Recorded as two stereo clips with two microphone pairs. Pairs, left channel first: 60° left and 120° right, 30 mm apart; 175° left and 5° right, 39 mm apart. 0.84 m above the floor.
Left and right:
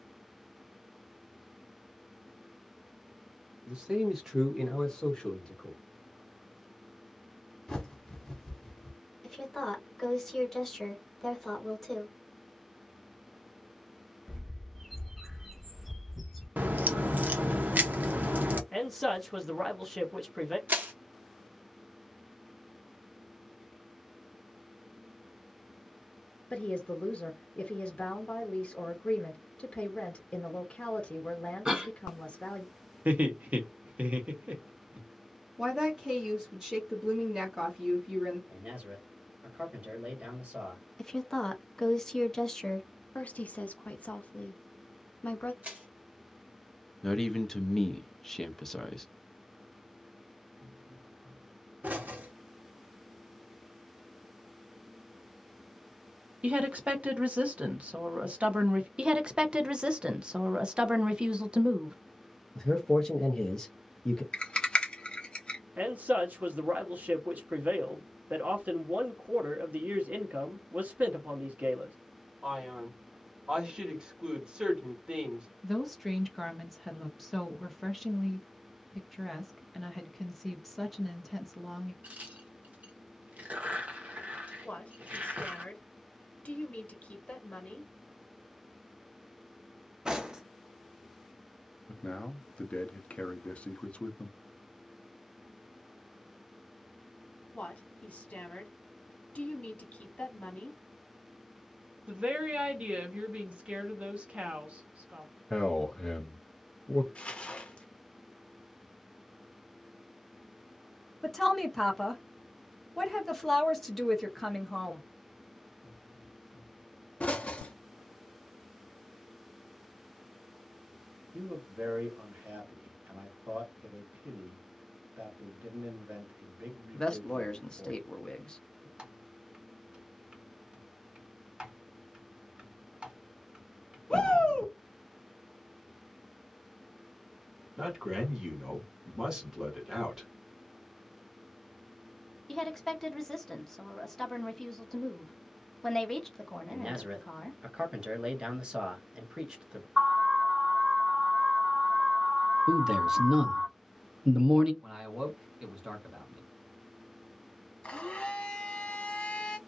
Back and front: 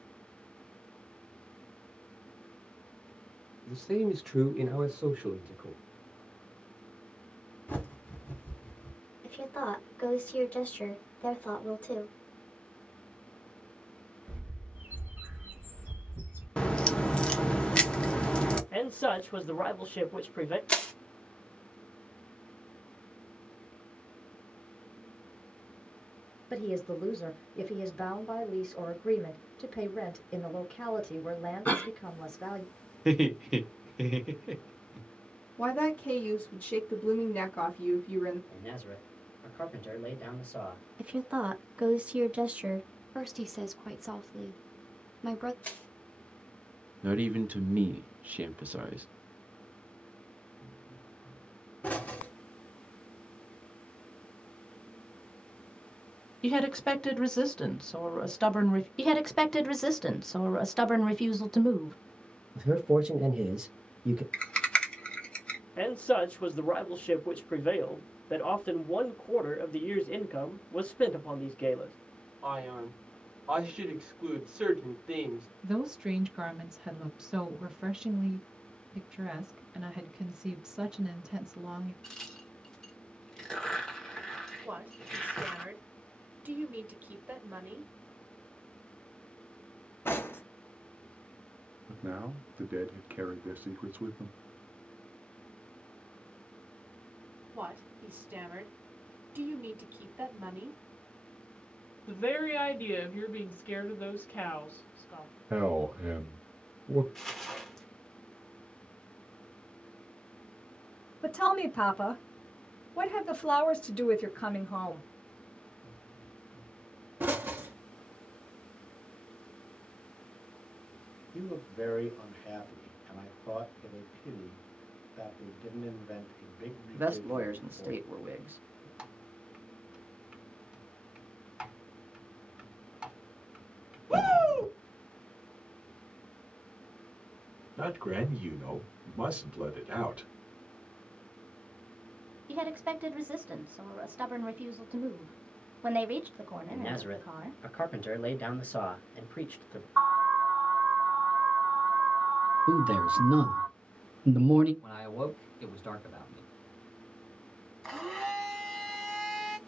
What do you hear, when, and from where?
3.7 s a man speaking: 125° right, 1.1 m; by 5.8 s 25° left, 1.2 m
7.7 s a bird: 135° left, 1.4 m
9.2 s a woman speaking: 145° left, 1.3 m
14.3 s a bird: 35° right, 1.1 m
16.6 s a crack: 125° right, 0.6 m
18.7 s a man speaking: 145° left, 0.7 m
20.7 s crushing: 125° right, 0.9 m
26.5 s a woman speaking: 110° left, 0.8 m
31.6 s a cough: 175° right, 1.1 m
33.0 s laughter: 90° right, 1.0 m
35.6 s a woman speaking: 170° left, 1.0 m
38.5 s a man speaking: 145° right, 1.5 m
41.0 s a woman speaking: 5° left, 0.7 m
43.1 s a woman speaking: 80° left, 0.7 m
45.6 s crushing: 145° right, 1.5 m
47.0 s a man speaking: 15° right, 0.6 m
50.6 s a pop: 140° right, 0.9 m
56.4 s a woman speaking: 120° right, 0.8 m
59.0 s a woman speaking: 110° right, 0.5 m
62.5 s a man speaking: 10° left, 0.7 m
64.3 s a rattle: 115° left, 1.0 m
65.8 s a man speaking: 135° right, 0.9 m
72.4 s a man speaking: 65° right, 1.4 m
75.6 s a woman speaking: 25° right, 0.8 m
82.0 s a crack: 115° right, 1.1 m
84.6 s a woman speaking: 25° left, 1.2 m
90.0 s cutlery clinking: 170° left, 0.5 m
91.9 s a man speaking: 20° left, 0.7 m
97.5 s a woman speaking: 25° left, 1.3 m
102.1 s a woman speaking: 160° right, 1.1 m
105.5 s a man speaking: 10° right, 0.6 m
107.2 s crumpling: 95° left, 0.8 m
111.2 s a woman speaking: 135° left, 0.7 m
115.8 s a pop: 15° left, 0.7 m
121.3 s a man speaking: 115° right, 1.2 m
126.9 s a man speaking: straight ahead, 0.7 m
129.0 s typing on a keyboard: 70° right, 1.4 m
134.1 s a shout: 55° left, 0.9 m
137.8 s a man speaking: 50° right, 1.5 m
142.5 s a woman speaking: 15° right, 0.8 m
146.7 s a man speaking: 170° right, 1.0 m
150.0 s an alarm: 30° right, 1.6 m
152.7 s a man speaking: 50° right, 0.7 m
154.8 s a man speaking: 175° right, 0.9 m
157.8 s a blender: 100° left, 1.1 m